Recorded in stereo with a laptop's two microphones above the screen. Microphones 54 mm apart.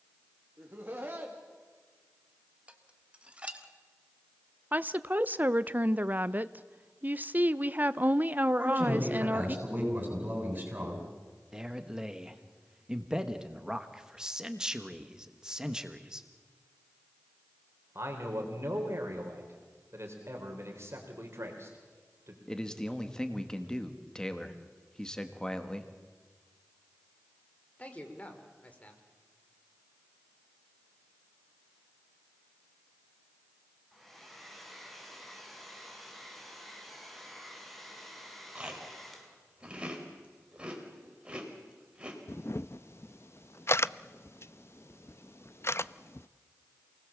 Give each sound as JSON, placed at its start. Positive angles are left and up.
{"t": 0.6, "sound": "laughter", "side_deg": -40, "distance_m": 2.5}
{"t": 2.7, "sound": "dishes clattering", "side_deg": -20, "distance_m": 2.0}
{"t": 4.7, "sound": "a woman speaking", "side_deg": -30, "distance_m": 0.8}
{"t": 8.6, "sound": "a man speaking", "side_deg": -30, "distance_m": 9.5}
{"t": 11.5, "sound": "a man speaking", "side_deg": -15, "distance_m": 1.3}
{"t": 17.9, "sound": "a man speaking", "side_deg": -50, "distance_m": 4.5}
{"t": 22.5, "sound": "a man speaking", "side_deg": 10, "distance_m": 1.4}
{"t": 27.8, "sound": "a man speaking", "side_deg": 25, "distance_m": 4.5}
{"t": 33.9, "sound": "a hair dryer", "side_deg": 5, "distance_m": 5.5}
{"t": 38.5, "sound": "chewing", "side_deg": -15, "distance_m": 4.5}
{"t": 42.3, "sound": "a camera shutter", "side_deg": 50, "distance_m": 0.5}